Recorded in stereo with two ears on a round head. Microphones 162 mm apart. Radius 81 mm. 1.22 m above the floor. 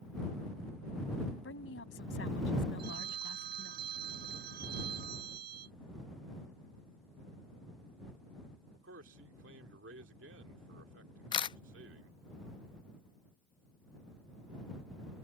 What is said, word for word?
Bring me up some sandwiches and a large glass of milk. Of course, he claimed to raise again for effective saving.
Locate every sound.
1.4 s a woman speaking: 75° left (ahead or behind)
2.8 s a phone ringing: 55° right (ahead or behind)
8.7 s a man speaking: 75° right (ahead or behind)
11.3 s a camera shutter: 25° left (ahead or behind)